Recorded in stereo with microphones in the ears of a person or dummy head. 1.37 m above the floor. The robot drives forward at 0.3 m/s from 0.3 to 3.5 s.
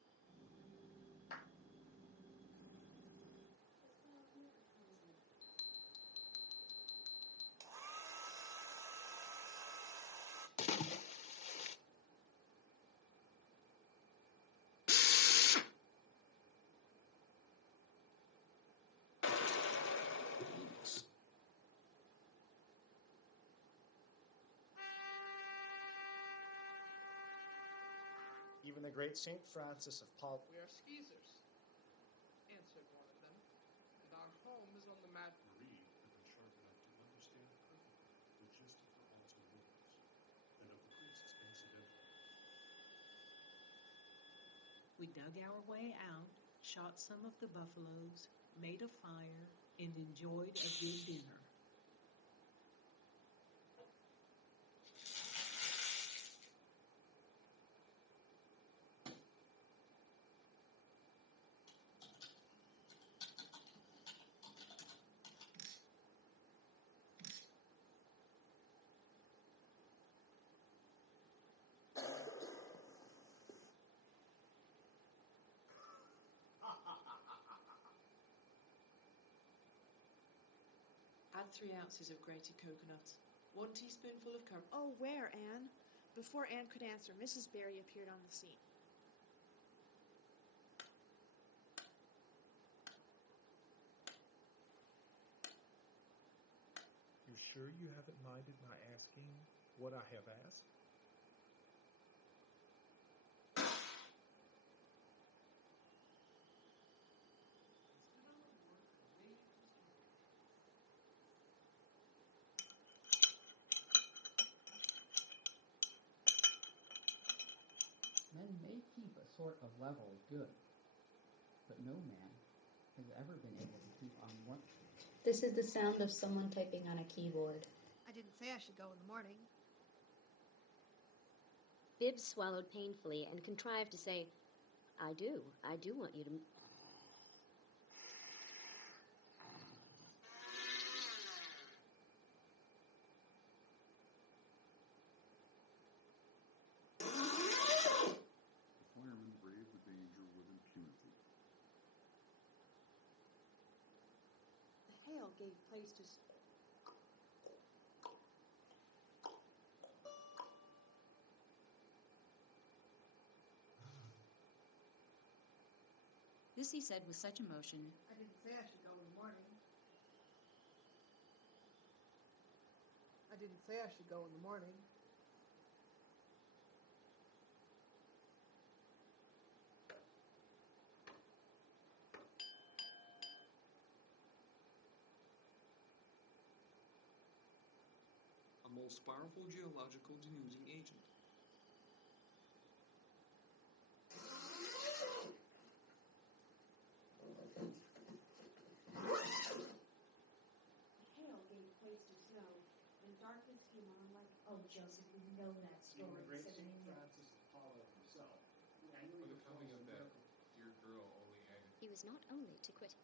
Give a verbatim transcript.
Even the great Saint Francis of Paul. We are skeezers, answered one of them, and our home is on the mad. Read and been sharp enough to understand perfectly the gist of the altar rules, and of the priest's incidental. We dug our way out, shot some of the buffaloes, made a fire, and enjoyed a good dinner. Add three ounces of grated coconuts, one teaspoonful of curry. Oh, where, Anne? Before Anne could answer, Missus Barry appeared on the scene. You sure you haven't minded my asking what I have asked? Men may keep a sort of level of good, but no man has ever been able to keep on one. This is the sound of someone typing on a keyboard. I didn't say I should go in the morning. Bibbs swallowed painfully and contrived to say, I do. I do want you to... Firemen braved the danger with impunity. The hail gave place to... This he said with such emotion. I didn't say I should go in the morning. I didn't say I should go in the morning. A most powerful geological denuding agent. Snow, and darkness came on like, oh, Joseph, you know that story. Even the great Saint Francis of Paul himself. For the coming of that dear girl only had. He was not only to quit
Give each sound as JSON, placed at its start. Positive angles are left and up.
{"t": 1.3, "sound": "a clap", "side_deg": 55, "distance_m": 4.5}
{"t": 3.8, "sound": "a woman speaking", "side_deg": 45, "distance_m": 5.0}
{"t": 5.4, "sound": "a bell", "side_deg": 85, "distance_m": 0.8}
{"t": 7.6, "sound": "a hair dryer", "side_deg": -20, "distance_m": 0.7}
{"t": 10.6, "sound": "a splash", "side_deg": 40, "distance_m": 0.7}
{"t": 14.9, "sound": "a drill", "side_deg": 55, "distance_m": 0.5}
{"t": 19.2, "sound": "a drill", "side_deg": 65, "distance_m": 0.8}
{"t": 24.8, "sound": "a trumpet", "side_deg": 85, "distance_m": 2.5}
{"t": 28.6, "sound": "a man speaking", "side_deg": 25, "distance_m": 0.8}
{"t": 30.5, "sound": "a woman speaking", "side_deg": 60, "distance_m": 1.5}
{"t": 35.4, "sound": "a man speaking", "side_deg": 85, "distance_m": 3.0}
{"t": 40.9, "sound": "a violin", "side_deg": 35, "distance_m": 1.3}
{"t": 45.0, "sound": "a woman speaking", "side_deg": 70, "distance_m": 0.9}
{"t": 50.5, "sound": "a hiss", "side_deg": 35, "distance_m": 1.2}
{"t": 53.8, "sound": "crumpling", "side_deg": 45, "distance_m": 5.5}
{"t": 59.0, "sound": "a thud", "side_deg": -25, "distance_m": 1.5}
{"t": 61.7, "sound": "typing on a keyboard", "side_deg": 25, "distance_m": 6.5}
{"t": 65.5, "sound": "dripping", "side_deg": -50, "distance_m": 1.0}
{"t": 72.0, "sound": "a cough", "side_deg": 15, "distance_m": 0.7}
{"t": 75.7, "sound": "laughter", "side_deg": 75, "distance_m": 1.9}
{"t": 81.3, "sound": "a woman speaking", "side_deg": 70, "distance_m": 1.6}
{"t": 84.7, "sound": "a woman speaking", "side_deg": 50, "distance_m": 0.7}
{"t": 90.8, "sound": "a clunk", "side_deg": 70, "distance_m": 1.3}
{"t": 97.3, "sound": "a man speaking", "side_deg": 15, "distance_m": 0.6}
{"t": 103.6, "sound": "a gunshot", "side_deg": 65, "distance_m": 1.5}
{"t": 107.9, "sound": "a woman speaking", "side_deg": 70, "distance_m": 6.5}
{"t": 112.6, "sound": "a rattle", "side_deg": 15, "distance_m": 0.6}
{"t": 118.3, "sound": "a man speaking", "side_deg": -25, "distance_m": 0.8}
{"t": 123.6, "sound": "typing on a keyboard", "side_deg": 45, "distance_m": 1.1}
{"t": 128.1, "sound": "a woman speaking", "side_deg": -5, "distance_m": 0.6}
{"t": 132.0, "sound": "a woman speaking", "side_deg": 30, "distance_m": 0.5}
{"t": 136.5, "sound": "snoring", "side_deg": 10, "distance_m": 1.2}
{"t": 140.2, "sound": "a blender", "side_deg": 75, "distance_m": 1.8}
{"t": 147.0, "sound": "a zipper", "side_deg": 35, "distance_m": 1.0}
{"t": 148.8, "sound": "a man speaking", "side_deg": 70, "distance_m": 0.9}
{"t": 154.9, "sound": "a woman speaking", "side_deg": 20, "distance_m": 1.2}
{"t": 156.3, "sound": "ticking", "side_deg": 65, "distance_m": 1.8}
{"t": 160.1, "sound": "a guitar", "side_deg": 30, "distance_m": 6.0}
{"t": 163.8, "sound": "a phone buzzing", "side_deg": 70, "distance_m": 4.5}
{"t": 166.6, "sound": "a woman speaking", "side_deg": 80, "distance_m": 0.7}
{"t": 168.1, "sound": "a woman speaking", "side_deg": 80, "distance_m": 1.4}
{"t": 173.3, "sound": "a woman speaking", "side_deg": -20, "distance_m": 0.6}
{"t": 179.9, "sound": "chopping", "side_deg": 55, "distance_m": 7.5}
{"t": 182.4, "sound": "a clink", "side_deg": 35, "distance_m": 0.6}
{"t": 188.6, "sound": "a man speaking", "side_deg": 70, "distance_m": 1.2}
{"t": 194.1, "sound": "a zipper", "side_deg": 65, "distance_m": 6.0}
{"t": 201.0, "sound": "a woman speaking", "side_deg": 15, "distance_m": 3.0}
{"t": 204.4, "sound": "a woman speaking", "side_deg": 65, "distance_m": 4.0}
{"t": 205.9, "sound": "a man speaking", "side_deg": -25, "distance_m": 3.5}
{"t": 209.2, "sound": "a man speaking", "side_deg": 0, "distance_m": 2.5}
{"t": 211.8, "sound": "a woman speaking", "side_deg": 45, "distance_m": 0.6}